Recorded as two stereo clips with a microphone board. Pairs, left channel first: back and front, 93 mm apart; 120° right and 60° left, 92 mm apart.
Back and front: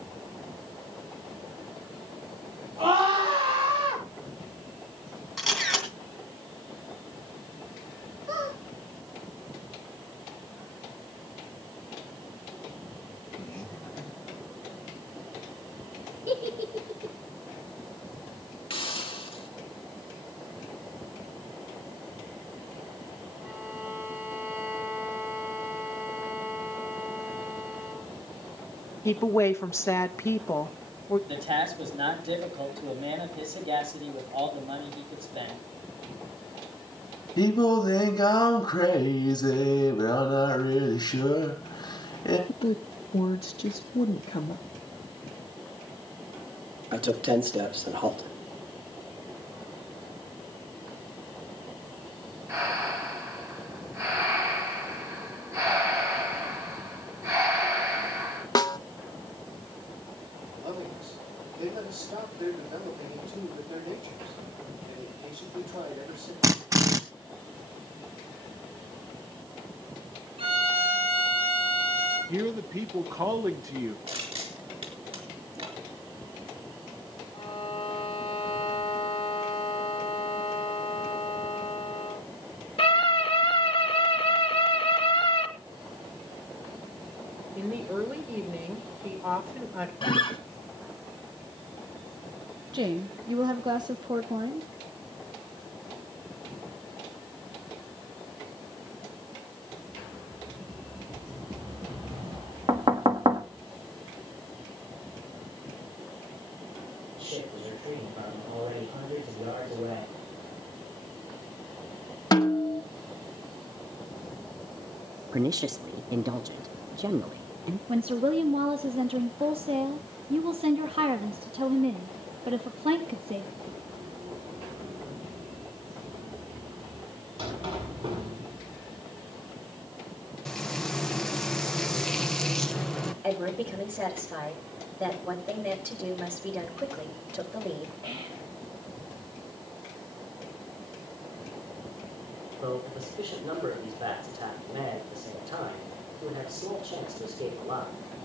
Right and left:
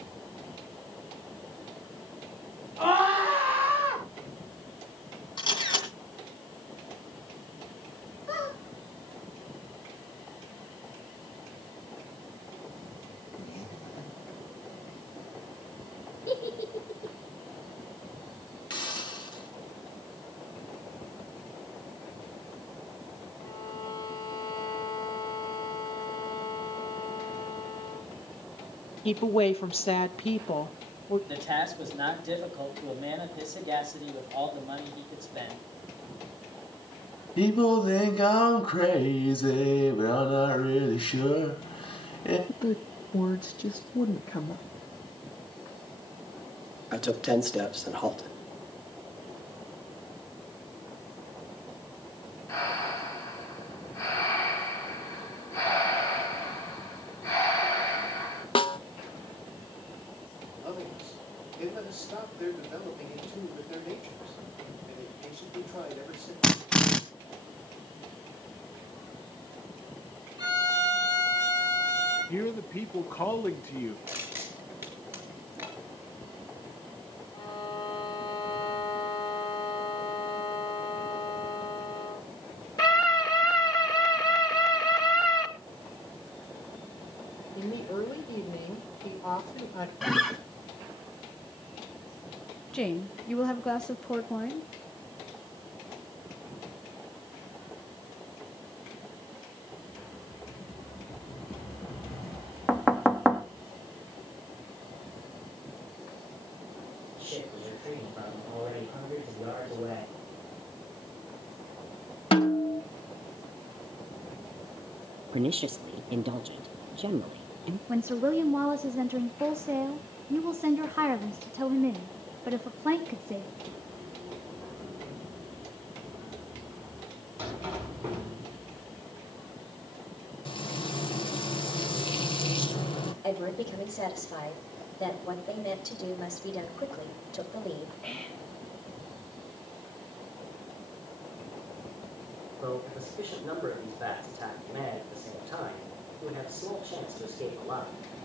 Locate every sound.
2.8 s a scream: 15° right, 8 m; by 4.0 s 10° right, 6.5 m
5.4 s a camera shutter: 90° right, 3 m
8.3 s a squeak: 45° right, 9 m
13.4 s breathing: 105° right, 4.5 m
16.3 s a giggle: 60° right, 1.8 m
18.7 s a hiss: 160° right, 1.7 m
23.4 s a violin: 70° right, 1.8 m
29.1 s a woman speaking: 120° right, 1.1 m
31.3 s a man speaking: 10° left, 3.5 m
37.4 s singing: 140° right, 3.5 m
42.5 s a woman speaking: 160° right, 1.3 m
46.9 s a man speaking: 25° right, 2.5 m
52.5 s breathing: 60° right, 3.5 m
58.5 s a snare drum: 135° right, 0.5 m
60.6 s a man speaking: 20° right, 9 m
66.4 s a drill: 45° right, 0.9 m
70.4 s a violin: 10° left, 9.5 m
72.3 s a man speaking: 55° right, 1.5 m
74.1 s crushing: 5° right, 3 m
77.3 s a violin: 150° right, 1.7 m
82.8 s a scream: 170° right, 2.0 m
87.5 s a woman speaking: 70° right, 3.5 m
90.0 s a guitar: 155° left, 1.2 m
92.7 s a woman speaking: 40° right, 1.2 m
99.7 s a rattle: 30° right, 8.5 m
102.7 s knocking: 30° right, 1.3 m
107.2 s a man speaking: 10° right, 7.5 m
112.3 s a snare drum: 135° right, 1.6 m
115.3 s a woman speaking: 50° left, 0.5 m
117.9 s a woman speaking: 5° right, 1.1 m
123.6 s a sliding door: 10° right, 7 m
130.4 s frying: 95° right, 1.0 m
133.2 s a woman speaking: 70° right, 5 m
138.0 s whispering: 40° right, 3.5 m
142.6 s a man speaking: 10° right, 5.5 m